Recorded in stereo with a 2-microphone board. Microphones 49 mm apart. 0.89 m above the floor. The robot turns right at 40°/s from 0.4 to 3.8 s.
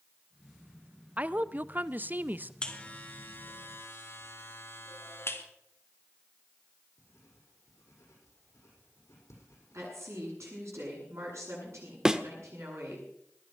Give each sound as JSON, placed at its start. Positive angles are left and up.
{"t": 1.2, "sound": "a woman speaking", "azimuth_deg": -130, "distance_m": 0.5}
{"t": 2.6, "sound": "a buzzer", "side_deg": 20, "distance_m": 1.9}
{"t": 7.0, "sound": "writing", "side_deg": 70, "distance_m": 7.0}
{"t": 9.7, "sound": "a woman speaking", "side_deg": -80, "distance_m": 8.5}
{"t": 12.1, "sound": "a thud", "side_deg": -15, "distance_m": 1.0}